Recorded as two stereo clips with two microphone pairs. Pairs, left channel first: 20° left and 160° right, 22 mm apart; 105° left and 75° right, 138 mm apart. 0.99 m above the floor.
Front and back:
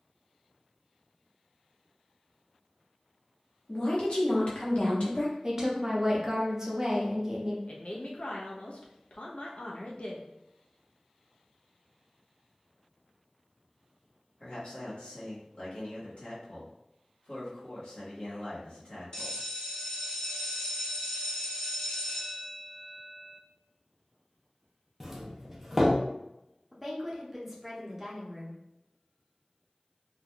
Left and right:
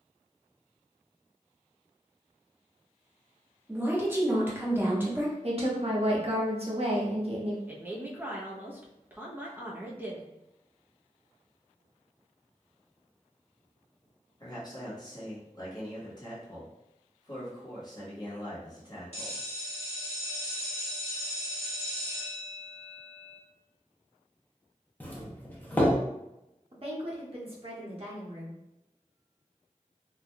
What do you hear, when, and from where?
3.7 s a woman speaking: straight ahead, 1.0 m
5.4 s a woman speaking: 100° right, 0.8 m
7.7 s a woman speaking: 5° left, 0.7 m
14.4 s a man speaking: 45° left, 1.2 m
19.1 s a bell: 70° left, 1.4 m
25.0 s a doorbell: 135° left, 0.6 m
26.7 s a woman speaking: 85° right, 0.9 m